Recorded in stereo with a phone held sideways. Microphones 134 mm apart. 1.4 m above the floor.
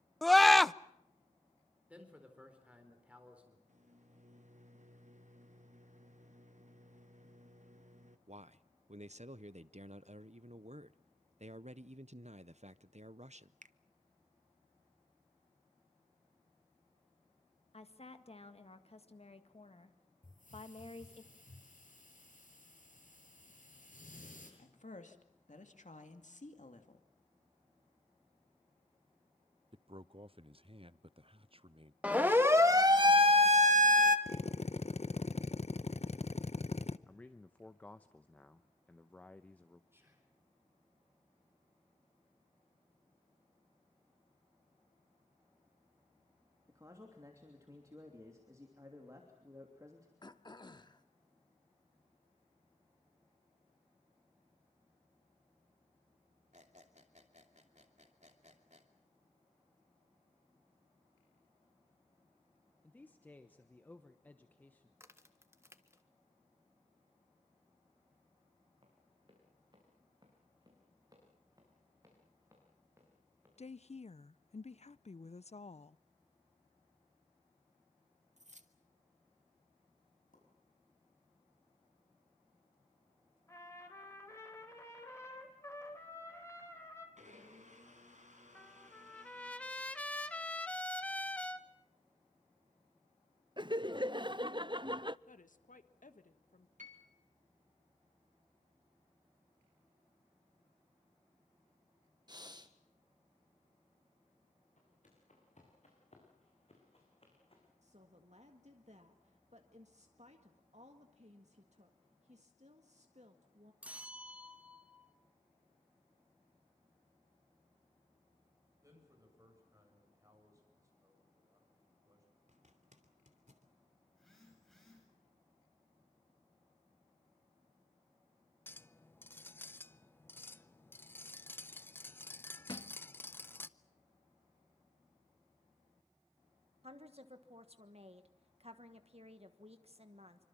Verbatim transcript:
Ah! Then for the first time, the talisman. Why? When they settle here, they dare not utter even a word. They are ready even to deny the fact that they are Russian. I sat down in our customary corner by Mary's... At first, let us try and see a little. It broke off in his hand, but the hatch remained. I'm reading the four Gospels now, and the varieties of... The causal connection between two ideas is either left without present... These days of the over-education. Stay here and be happy with us all. That is quite evident from... So the lad did that, but in spite of all the pains he took, he still spilt one... Then for the first time, the talisman spoke without any question. Hundreds of reports were made, covering a period of weeks and months.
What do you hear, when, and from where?
0.2 s a scream: centre (ahead or behind), 0.6 m
1.9 s a man speaking: 10° right (ahead or behind), 4 m
3.7 s a microwave: 65° right (ahead or behind), 1.1 m
8.3 s a man speaking: 55° right (ahead or behind), 0.5 m
13.6 s a finger snap: 65° right (ahead or behind), 0.6 m
17.7 s a woman speaking: 50° left (ahead or behind), 1.9 m
20.2 s a hiss: 75° left (ahead or behind), 8 m
24.6 s a woman speaking: 65° left (ahead or behind), 2.5 m
29.7 s a man speaking: 45° right (ahead or behind), 0.6 m
32.0 s a siren: 10° right (ahead or behind), 2 m; by 34.2 s 85° right, 1.3 m
34.3 s a drill: 55° left (ahead or behind), 0.7 m
37.1 s a man speaking: 10° left (ahead or behind), 0.8 m
39.9 s whispering: 15° right (ahead or behind), 3.5 m
46.7 s a man speaking: 25° right (ahead or behind), 3 m
50.2 s throat clearing: 35° left (ahead or behind), 1.0 m
56.5 s a squeak: 60° right (ahead or behind), 2.5 m
62.8 s a man speaking: 15° left (ahead or behind), 1.2 m
65.0 s a crack: 20° right (ahead or behind), 1.6 m
68.8 s running footsteps: 40° right (ahead or behind), 7.5 m; by 73.5 s 15° right (ahead or behind), 9 m
73.6 s a woman speaking: 55° left (ahead or behind), 0.5 m
78.4 s keys jangling: 60° right (ahead or behind), 1.6 m
80.3 s a pop: 85° left, 6.5 m
83.5 s a trumpet: 20° left (ahead or behind), 3 m
87.2 s a blender: 60° right (ahead or behind), 8 m
88.5 s a trumpet: 10° left (ahead or behind), 1.2 m
93.6 s laughter: 35° right (ahead or behind), 0.5 m
95.3 s a woman speaking: 75° left (ahead or behind), 1.6 m
96.8 s a piano: 65° right (ahead or behind), 2.5 m
102.3 s breathing: 35° right (ahead or behind), 1.4 m
104.8 s footsteps: 65° left (ahead or behind), 10 m; by 107.6 s 45° left (ahead or behind), 7 m
107.8 s a woman speaking: 55° right (ahead or behind), 1.7 m
113.8 s a bell: 10° right (ahead or behind), 1.1 m
118.8 s a man speaking: 25° right (ahead or behind), 8 m
122.5 s a zipper: 60° right (ahead or behind), 3 m
124.1 s a phone buzzing: 5° left (ahead or behind), 8.5 m
128.7 s a clink: 15° left (ahead or behind), 0.5 m
132.7 s a thud: 35° left (ahead or behind), 0.8 m
136.8 s a woman speaking: 50° right (ahead or behind), 1.4 m